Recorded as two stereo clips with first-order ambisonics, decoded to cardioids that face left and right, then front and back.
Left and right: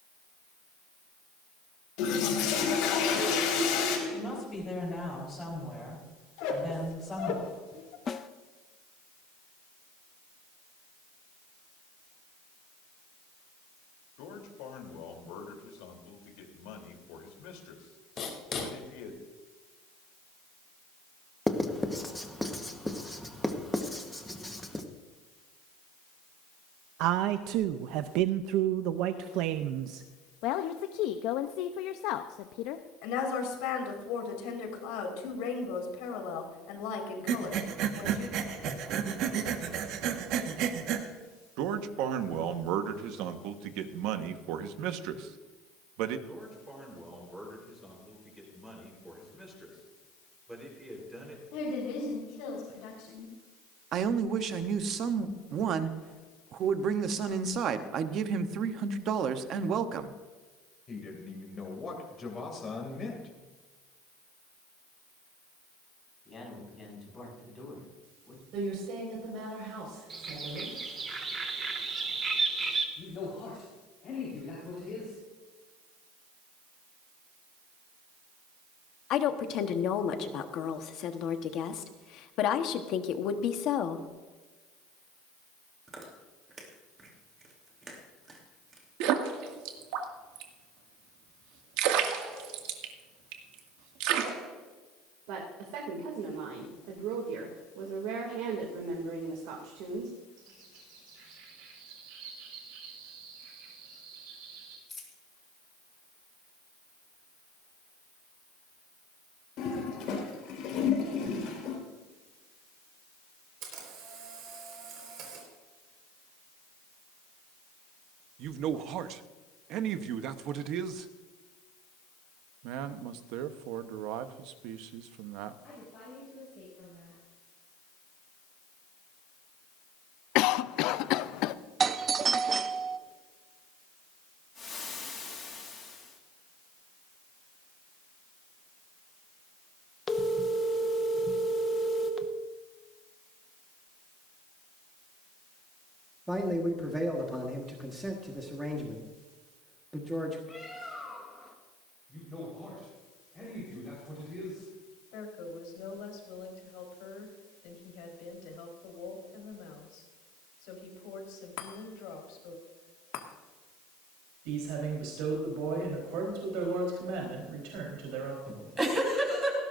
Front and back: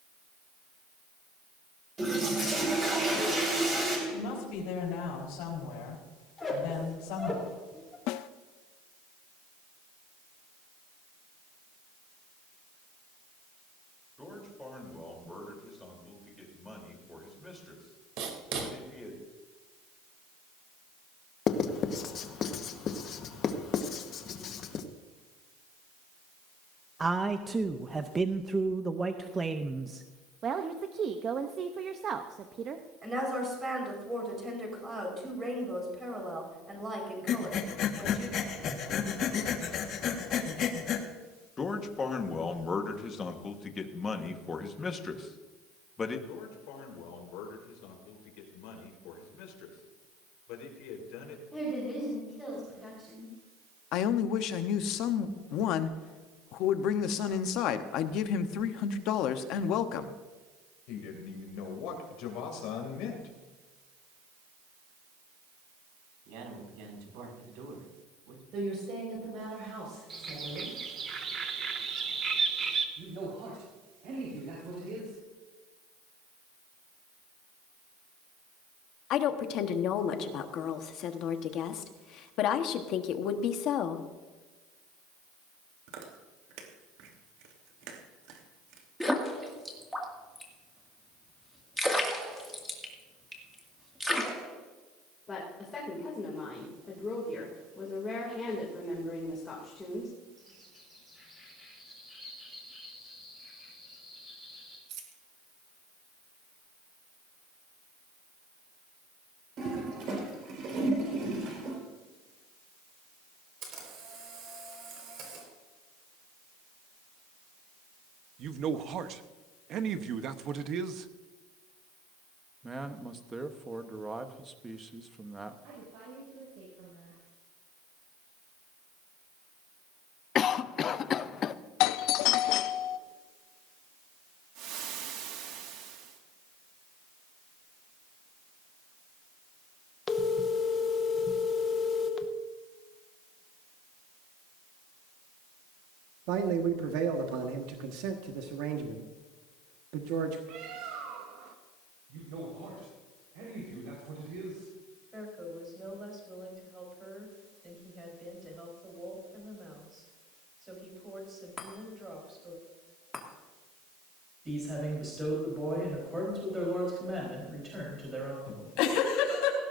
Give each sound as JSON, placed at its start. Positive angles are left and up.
{"t": 2.0, "sound": "a toilet flushing", "azimuth_deg": 105, "distance_m": 3.5}
{"t": 4.1, "sound": "a woman speaking", "azimuth_deg": 5, "distance_m": 4.0}
{"t": 6.4, "sound": "a squeak", "azimuth_deg": 85, "distance_m": 3.5}
{"t": 8.1, "sound": "a snare drum", "azimuth_deg": 20, "distance_m": 0.6}
{"t": 14.2, "sound": "a man speaking", "azimuth_deg": 90, "distance_m": 3.5}
{"t": 18.2, "sound": "writing", "azimuth_deg": 150, "distance_m": 3.0}
{"t": 21.5, "sound": "writing", "azimuth_deg": 5, "distance_m": 1.0}
{"t": 27.0, "sound": "a man speaking", "azimuth_deg": -105, "distance_m": 0.6}
{"t": 30.4, "sound": "a woman speaking", "azimuth_deg": 120, "distance_m": 0.7}
{"t": 33.0, "sound": "a woman speaking", "azimuth_deg": 105, "distance_m": 4.5}
{"t": 37.3, "sound": "breathing", "azimuth_deg": -50, "distance_m": 1.4}
{"t": 41.6, "sound": "a man speaking", "azimuth_deg": -70, "distance_m": 1.2}
{"t": 46.3, "sound": "a man speaking", "azimuth_deg": -10, "distance_m": 4.0}
{"t": 51.5, "sound": "a woman speaking", "azimuth_deg": 90, "distance_m": 4.5}
{"t": 53.9, "sound": "a man speaking", "azimuth_deg": -40, "distance_m": 0.9}
{"t": 60.9, "sound": "a man speaking", "azimuth_deg": 20, "distance_m": 2.5}
{"t": 66.2, "sound": "a man speaking", "azimuth_deg": 165, "distance_m": 5.5}
{"t": 68.5, "sound": "a woman speaking", "azimuth_deg": -135, "distance_m": 5.0}
{"t": 70.1, "sound": "a bird", "azimuth_deg": -135, "distance_m": 1.4}
{"t": 73.0, "sound": "a man speaking", "azimuth_deg": 145, "distance_m": 5.0}
{"t": 79.1, "sound": "a woman speaking", "azimuth_deg": 45, "distance_m": 1.3}
{"t": 85.9, "sound": "chewing", "azimuth_deg": -160, "distance_m": 2.5}
{"t": 89.0, "sound": "a splash", "azimuth_deg": -90, "distance_m": 2.0}
{"t": 95.3, "sound": "a woman speaking", "azimuth_deg": -75, "distance_m": 2.5}
{"t": 100.4, "sound": "a bird", "azimuth_deg": -90, "distance_m": 8.0}
{"t": 104.9, "sound": "a dropped coin", "azimuth_deg": 165, "distance_m": 2.5}
{"t": 109.6, "sound": "a toilet flushing", "azimuth_deg": 130, "distance_m": 4.5}
{"t": 113.6, "sound": "a camera shutter", "azimuth_deg": -135, "distance_m": 4.5}
{"t": 118.4, "sound": "a man speaking", "azimuth_deg": -130, "distance_m": 0.9}
{"t": 122.6, "sound": "a man speaking", "azimuth_deg": -100, "distance_m": 1.0}
{"t": 125.6, "sound": "a woman speaking", "azimuth_deg": 165, "distance_m": 6.0}
{"t": 130.3, "sound": "a cough", "azimuth_deg": 60, "distance_m": 0.5}
{"t": 131.8, "sound": "a doorbell", "azimuth_deg": -25, "distance_m": 0.6}
{"t": 134.6, "sound": "frying", "azimuth_deg": 160, "distance_m": 1.7}
{"t": 140.1, "sound": "a phone ringing", "azimuth_deg": 45, "distance_m": 0.7}
{"t": 146.3, "sound": "a man speaking", "azimuth_deg": -175, "distance_m": 1.4}
{"t": 150.5, "sound": "a bird", "azimuth_deg": 175, "distance_m": 1.5}
{"t": 152.1, "sound": "a man speaking", "azimuth_deg": 180, "distance_m": 4.5}
{"t": 155.1, "sound": "a woman speaking", "azimuth_deg": 105, "distance_m": 4.0}
{"t": 161.6, "sound": "a chime", "azimuth_deg": 75, "distance_m": 1.9}
{"t": 164.4, "sound": "a man speaking", "azimuth_deg": -100, "distance_m": 4.0}
{"t": 168.5, "sound": "a giggle", "azimuth_deg": -15, "distance_m": 4.0}